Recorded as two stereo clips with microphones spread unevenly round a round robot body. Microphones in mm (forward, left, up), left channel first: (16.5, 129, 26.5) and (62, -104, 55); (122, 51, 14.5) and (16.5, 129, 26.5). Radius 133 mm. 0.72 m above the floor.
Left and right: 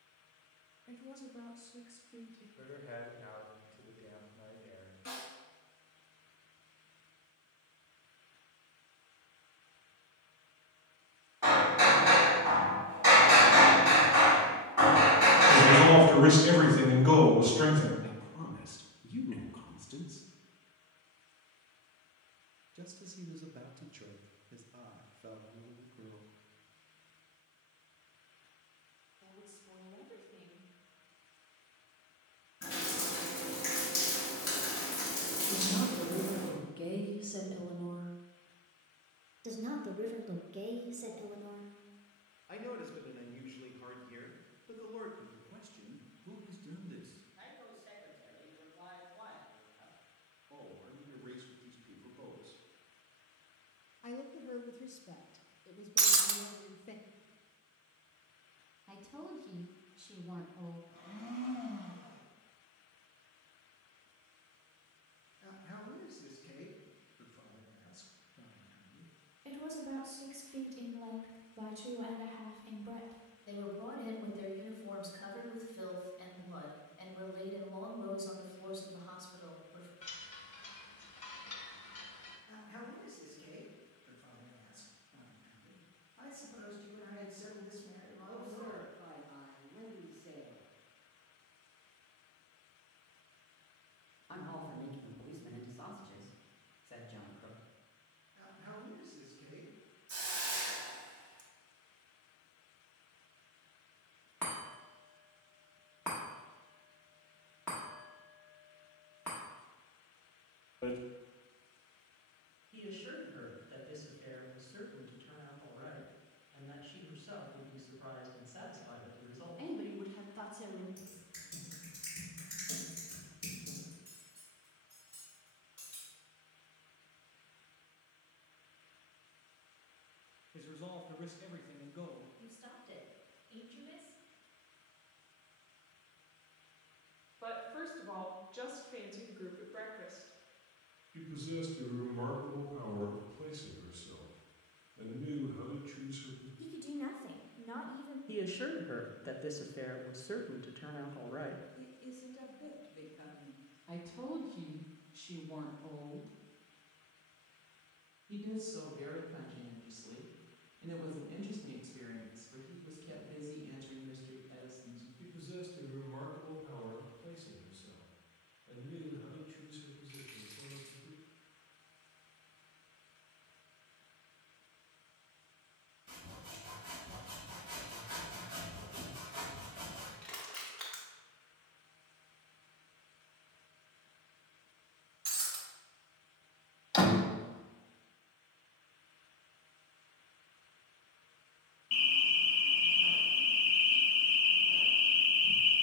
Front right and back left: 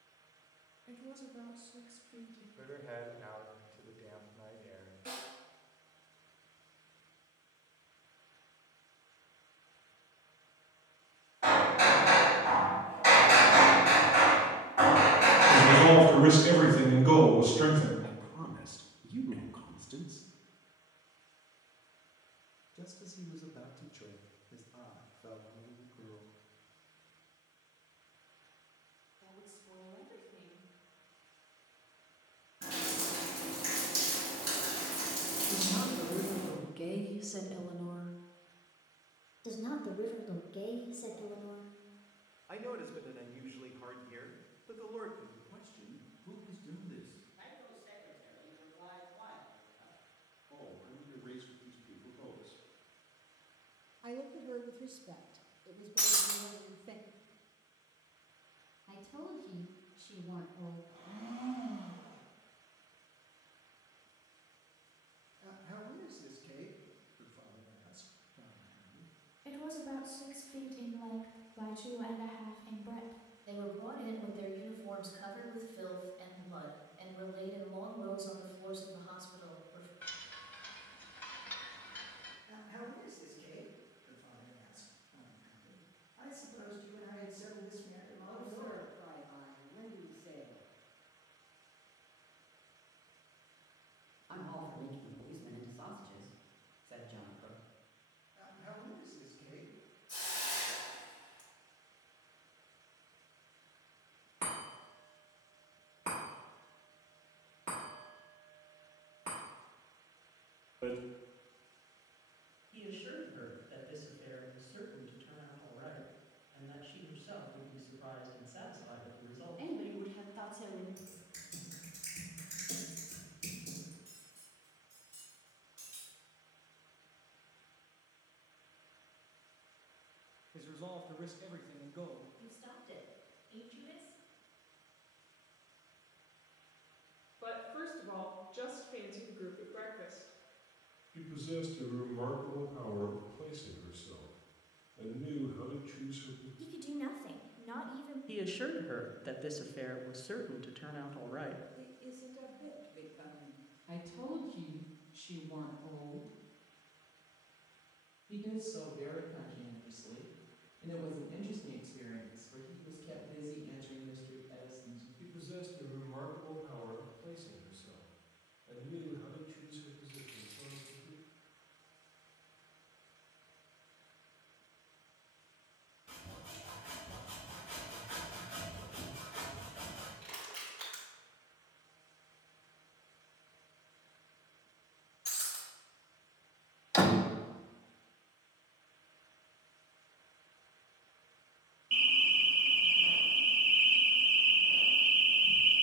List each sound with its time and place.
0.9 s a woman speaking: 60° left, 0.6 m; by 2.5 s 175° left, 1.0 m
2.6 s a man speaking: 60° left, 0.9 m
5.0 s a snare drum: 160° left, 2 m
11.4 s hammering: 160° right, 1.8 m
15.5 s a man speaking: 170° right, 2 m
18.0 s a woman speaking: 90° left, 0.6 m
22.8 s a man speaking: 50° right, 0.5 m
29.2 s a woman speaking: 145° left, 1.3 m
32.6 s dripping: 160° left, 2 m
35.5 s a woman speaking: 50° left, 1.0 m
39.4 s a woman speaking: 25° right, 0.6 m
42.5 s a man speaking: 70° left, 0.8 m
45.2 s a man speaking: 85° right, 0.6 m
47.4 s a man speaking: 165° right, 1.5 m
50.5 s a man speaking: 130° right, 0.7 m
54.0 s a woman speaking: 115° left, 0.5 m
56.0 s breaking glass: 80° right, 0.6 m
58.9 s a woman speaking: 175° right, 0.7 m
60.9 s a blender: 150° left, 0.8 m
65.4 s a man speaking: 105° left, 0.6 m
69.5 s a woman speaking: 75° right, 1.0 m
73.5 s a woman speaking: 155° left, 1.5 m
80.0 s a chime: 40° left, 0.7 m
82.5 s a man speaking: 165° left, 1.5 m
88.3 s a man speaking: 155° right, 2.0 m
94.3 s a man speaking: 130° left, 1.2 m
98.3 s a man speaking: 125° right, 1.0 m
100.1 s a hiss: 60° right, 1.0 m
104.4 s a chime: 175° right, 1.1 m
110.8 s hammering: 120° left, 0.7 m
112.7 s a woman speaking: 160° right, 1.8 m
119.6 s a woman speaking: 150° left, 1.5 m
121.0 s typing on a keyboard: 170° right, 1.9 m
124.0 s cutlery clinking: 175° right, 2.0 m
130.5 s a man speaking: 95° left, 0.6 m
132.4 s a woman speaking: 160° right, 1.9 m
137.4 s a woman speaking: 175° right, 1.2 m
141.1 s a man speaking: 115° right, 1.1 m
146.6 s a woman speaking: 40° left, 0.7 m
148.3 s a woman speaking: 40° left, 0.6 m
151.8 s a woman speaking: 130° left, 1.1 m
153.9 s a woman speaking: straight behind, 1.2 m
158.3 s a woman speaking: 85° right, 1.0 m
165.2 s a man speaking: 100° left, 1.2 m
170.1 s a rattle: straight behind, 1.0 m
176.1 s sawing: 150° right, 1.3 m
180.2 s crushing: 170° right, 0.6 m
185.2 s breaking glass: 135° right, 1.0 m
186.9 s a door slam: 35° left, 0.8 m
191.9 s an alarm: 130° left, 0.6 m